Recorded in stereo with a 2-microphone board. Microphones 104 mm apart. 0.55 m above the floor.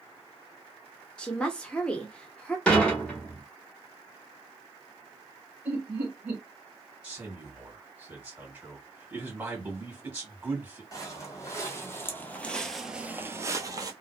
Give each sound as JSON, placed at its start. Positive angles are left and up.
{"t": 1.2, "sound": "a woman speaking", "side_deg": 10, "distance_m": 0.8}
{"t": 2.7, "sound": "dishes clattering", "side_deg": 10, "distance_m": 1.2}
{"t": 5.7, "sound": "laughter", "side_deg": -10, "distance_m": 1.8}
{"t": 7.0, "sound": "a man speaking", "side_deg": -15, "distance_m": 1.8}
{"t": 10.9, "sound": "footsteps", "side_deg": 30, "distance_m": 1.3}